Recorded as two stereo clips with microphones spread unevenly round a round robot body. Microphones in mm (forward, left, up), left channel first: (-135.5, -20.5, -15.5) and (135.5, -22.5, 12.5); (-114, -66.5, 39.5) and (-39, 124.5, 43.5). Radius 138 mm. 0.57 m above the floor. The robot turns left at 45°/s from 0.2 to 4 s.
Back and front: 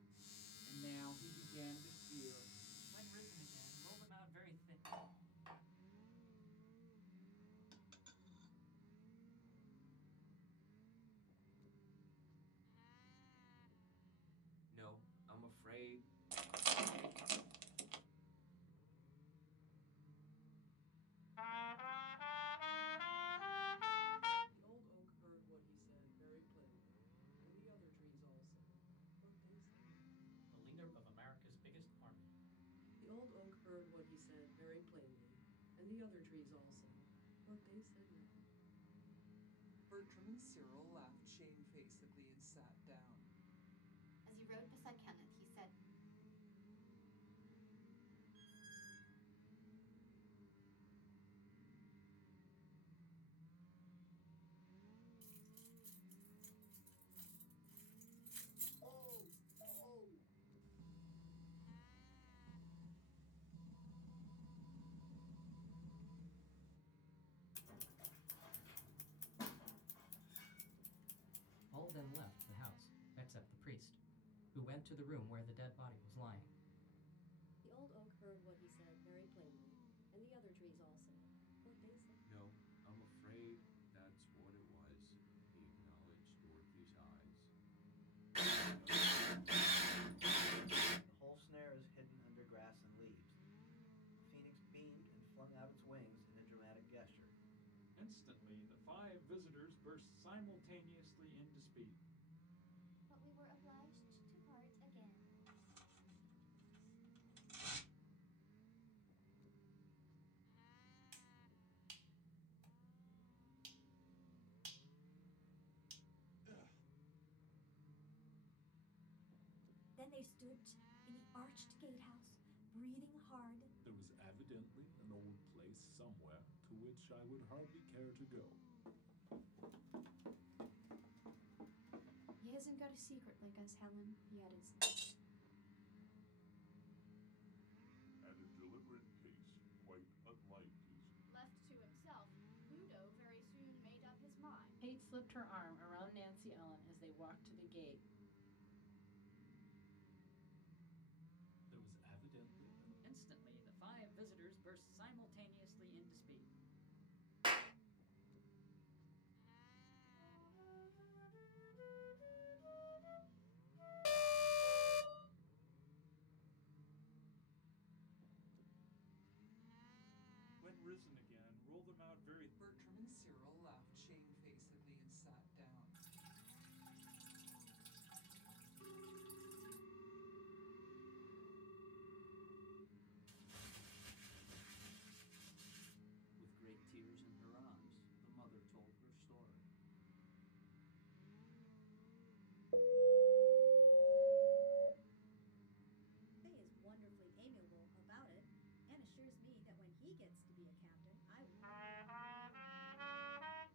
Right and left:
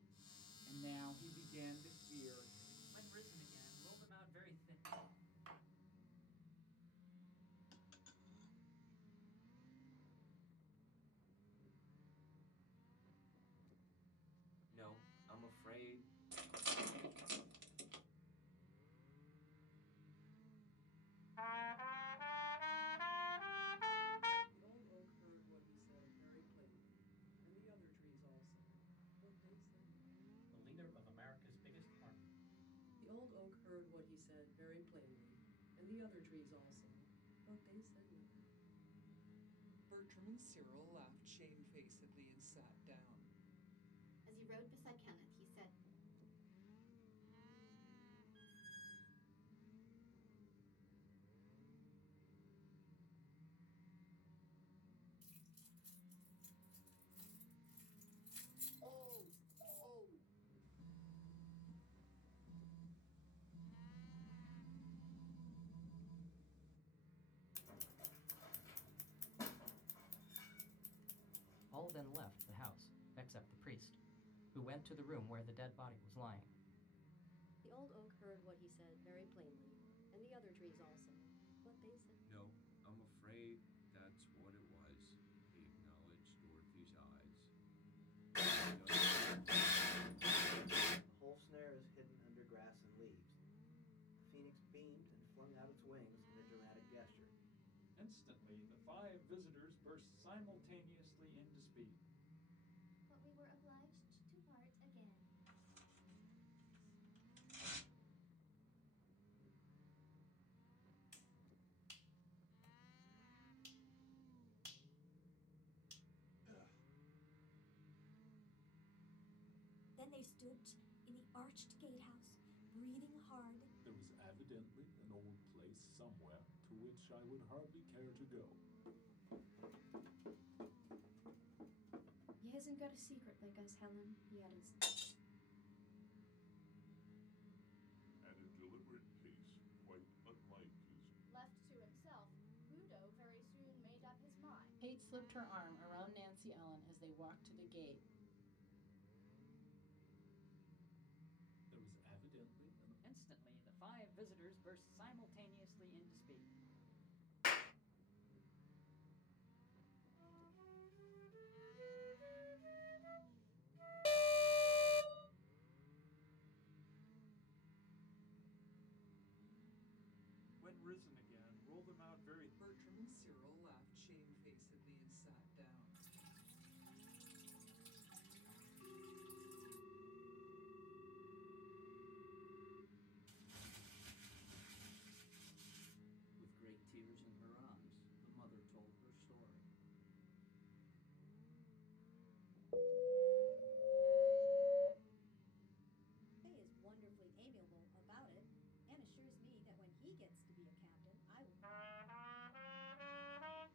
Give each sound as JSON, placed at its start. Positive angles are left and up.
{"t": 0.7, "sound": "a woman speaking", "azimuth_deg": 145, "distance_m": 1.4}
{"t": 2.9, "sound": "a man speaking", "azimuth_deg": 70, "distance_m": 1.6}
{"t": 4.8, "sound": "cutlery clinking", "azimuth_deg": 75, "distance_m": 0.9}
{"t": 7.7, "sound": "a dropped coin", "azimuth_deg": -75, "distance_m": 1.3}
{"t": 14.7, "sound": "a man speaking", "azimuth_deg": -40, "distance_m": 1.2}
{"t": 16.3, "sound": "a rattle", "azimuth_deg": 20, "distance_m": 0.6}
{"t": 21.4, "sound": "a trumpet", "azimuth_deg": 170, "distance_m": 0.7}
{"t": 24.5, "sound": "a woman speaking", "azimuth_deg": -25, "distance_m": 1.8}
{"t": 30.5, "sound": "a man speaking", "azimuth_deg": -10, "distance_m": 2.0}
{"t": 33.0, "sound": "a woman speaking", "azimuth_deg": 40, "distance_m": 1.2}
{"t": 39.9, "sound": "a woman speaking", "azimuth_deg": 80, "distance_m": 0.6}
{"t": 44.3, "sound": "a woman speaking", "azimuth_deg": 5, "distance_m": 1.5}
{"t": 48.4, "sound": "a squeak", "azimuth_deg": 25, "distance_m": 0.9}
{"t": 55.2, "sound": "keys jangling", "azimuth_deg": -5, "distance_m": 2.0}
{"t": 58.8, "sound": "a bird", "azimuth_deg": 120, "distance_m": 0.9}
{"t": 60.6, "sound": "a phone buzzing", "azimuth_deg": 15, "distance_m": 1.2}
{"t": 67.5, "sound": "scissors", "azimuth_deg": -150, "distance_m": 1.0}
{"t": 71.7, "sound": "a man speaking", "azimuth_deg": 165, "distance_m": 0.9}
{"t": 77.6, "sound": "a woman speaking", "azimuth_deg": 170, "distance_m": 0.6}
{"t": 82.2, "sound": "a man speaking", "azimuth_deg": 180, "distance_m": 1.4}
{"t": 88.3, "sound": "a drill", "azimuth_deg": -55, "distance_m": 1.2}
{"t": 91.1, "sound": "a man speaking", "azimuth_deg": -5, "distance_m": 1.9}
{"t": 98.0, "sound": "a man speaking", "azimuth_deg": 15, "distance_m": 1.4}
{"t": 103.1, "sound": "a woman speaking", "azimuth_deg": -15, "distance_m": 2.0}
{"t": 105.5, "sound": "tearing paper", "azimuth_deg": 20, "distance_m": 1.9}
{"t": 111.1, "sound": "a finger snap", "azimuth_deg": -10, "distance_m": 2.0}
{"t": 116.5, "sound": "a gasp", "azimuth_deg": -20, "distance_m": 1.3}
{"t": 120.0, "sound": "a woman speaking", "azimuth_deg": -115, "distance_m": 0.9}
{"t": 123.8, "sound": "a man speaking", "azimuth_deg": 10, "distance_m": 0.7}
{"t": 128.8, "sound": "running footsteps", "azimuth_deg": 75, "distance_m": 0.9}
{"t": 132.4, "sound": "a woman speaking", "azimuth_deg": 20, "distance_m": 1.3}
{"t": 134.8, "sound": "breaking glass", "azimuth_deg": -55, "distance_m": 1.6}
{"t": 138.2, "sound": "a man speaking", "azimuth_deg": -80, "distance_m": 1.1}
{"t": 141.3, "sound": "a woman speaking", "azimuth_deg": -5, "distance_m": 1.6}
{"t": 144.8, "sound": "a woman speaking", "azimuth_deg": 115, "distance_m": 0.9}
{"t": 151.7, "sound": "a man speaking", "azimuth_deg": 20, "distance_m": 1.7}
{"t": 153.0, "sound": "a man speaking", "azimuth_deg": -30, "distance_m": 0.8}
{"t": 157.4, "sound": "a clap", "azimuth_deg": -75, "distance_m": 0.6}
{"t": 160.2, "sound": "a flute", "azimuth_deg": 100, "distance_m": 0.5}
{"t": 164.1, "sound": "an alarm", "azimuth_deg": -175, "distance_m": 0.6}
{"t": 170.6, "sound": "a man speaking", "azimuth_deg": -50, "distance_m": 0.6}
{"t": 172.6, "sound": "a woman speaking", "azimuth_deg": 20, "distance_m": 1.6}
{"t": 175.9, "sound": "dripping", "azimuth_deg": 25, "distance_m": 1.3}
{"t": 178.8, "sound": "a ringtone", "azimuth_deg": -20, "distance_m": 1.8}
{"t": 183.3, "sound": "crumpling", "azimuth_deg": 50, "distance_m": 1.2}
{"t": 186.4, "sound": "a man speaking", "azimuth_deg": -95, "distance_m": 1.0}
{"t": 192.7, "sound": "an alarm", "azimuth_deg": 10, "distance_m": 0.8}
{"t": 196.4, "sound": "a woman speaking", "azimuth_deg": 20, "distance_m": 0.7}
{"t": 201.6, "sound": "a trumpet", "azimuth_deg": -30, "distance_m": 1.7}